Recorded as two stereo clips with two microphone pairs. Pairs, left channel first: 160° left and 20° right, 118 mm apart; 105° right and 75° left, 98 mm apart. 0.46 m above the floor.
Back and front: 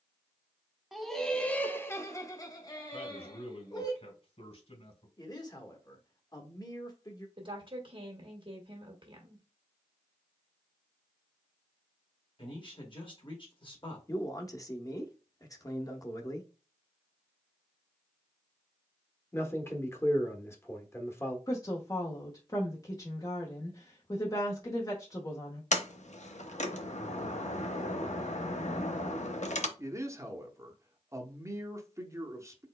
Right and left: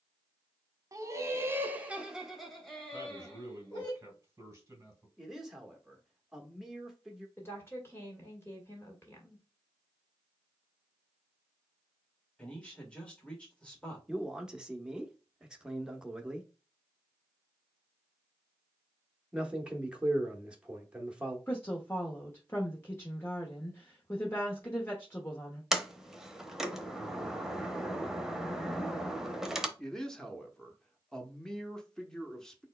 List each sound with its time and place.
0.9 s laughter: 65° left, 1.0 m; by 3.9 s 165° right, 1.5 m
2.9 s a man speaking: 140° left, 2 m
5.2 s a man speaking: 160° left, 1.4 m
7.4 s a woman speaking: 45° right, 2 m
12.4 s a man speaking: straight behind, 1.9 m
14.1 s a man speaking: 150° left, 0.9 m
19.3 s a man speaking: 140° left, 1.1 m
21.5 s a woman speaking: 160° right, 1.0 m
25.7 s a sliding door: 160° left, 0.7 m
29.8 s a man speaking: 30° right, 0.9 m